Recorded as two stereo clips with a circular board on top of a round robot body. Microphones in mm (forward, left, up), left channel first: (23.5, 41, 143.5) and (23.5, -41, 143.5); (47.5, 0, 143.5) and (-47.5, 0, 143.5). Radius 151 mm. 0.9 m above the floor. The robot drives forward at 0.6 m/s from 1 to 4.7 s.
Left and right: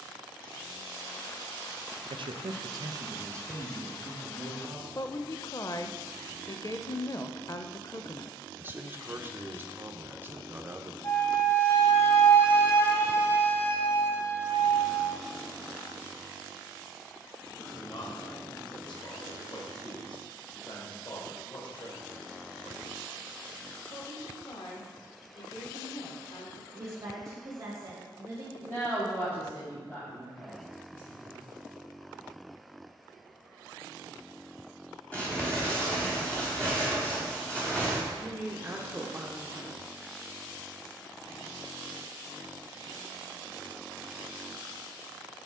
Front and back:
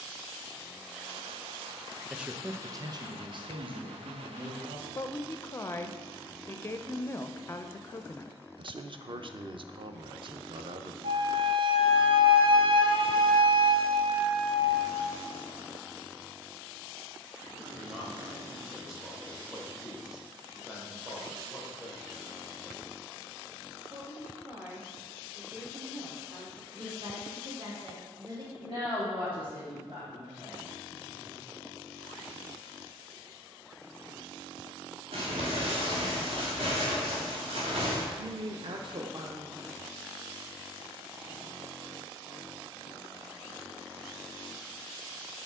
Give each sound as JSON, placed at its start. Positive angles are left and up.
{"t": 2.1, "sound": "a man speaking", "azimuth_deg": -95, "distance_m": 0.6}
{"t": 5.0, "sound": "a woman speaking", "azimuth_deg": 55, "distance_m": 0.5}
{"t": 8.6, "sound": "a man speaking", "azimuth_deg": -155, "distance_m": 0.5}
{"t": 11.0, "sound": "a flute", "azimuth_deg": 150, "distance_m": 0.7}
{"t": 17.6, "sound": "a man speaking", "azimuth_deg": 95, "distance_m": 1.8}
{"t": 23.9, "sound": "a woman speaking", "azimuth_deg": 110, "distance_m": 1.5}
{"t": 26.7, "sound": "a woman speaking", "azimuth_deg": -140, "distance_m": 1.8}
{"t": 28.6, "sound": "a woman speaking", "azimuth_deg": 150, "distance_m": 2.5}
{"t": 35.1, "sound": "crumpling", "azimuth_deg": 165, "distance_m": 1.4}
{"t": 38.2, "sound": "a woman speaking", "azimuth_deg": -160, "distance_m": 0.6}